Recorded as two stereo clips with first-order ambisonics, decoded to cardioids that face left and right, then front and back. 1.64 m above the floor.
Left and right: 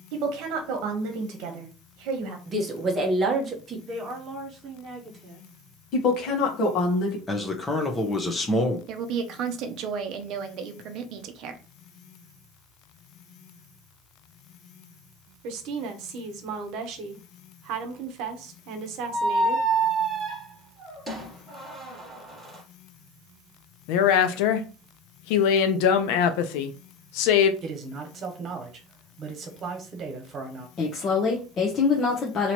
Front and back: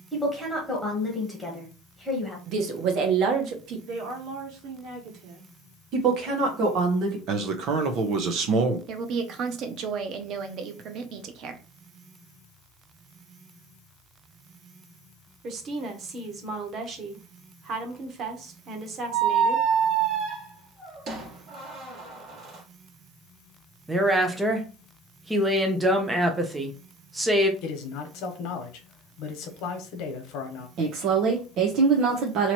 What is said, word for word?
People cannot go on living together. Here you have this was a large. They are largely negative. People cannot go on living. As the carnival was a small. There will be a constant joy in knowing that you permit me to care. Christina sees Monaldeschi, had him confessed and assassinated. Thereafter, he lay in dumb apathy, save it is not itself knowledge, but it supplies the data for our knowledge. Bake slowly, basting with melted butter.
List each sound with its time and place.
0.1 s a woman speaking: 85° right, 0.9 m
2.5 s a woman speaking: 155° right, 0.9 m
3.9 s a woman speaking: 155° right, 1.4 m
5.9 s a woman speaking: 135° left, 1.2 m
7.3 s a man speaking: 165° left, 0.8 m
8.9 s a woman speaking: 130° right, 0.7 m
15.4 s a woman speaking: 125° right, 0.9 m
19.1 s a squeak: 175° right, 1.9 m
23.9 s a woman speaking: 100° left, 0.7 m
27.6 s a man speaking: 30° right, 1.0 m
30.8 s a woman speaking: 145° left, 0.8 m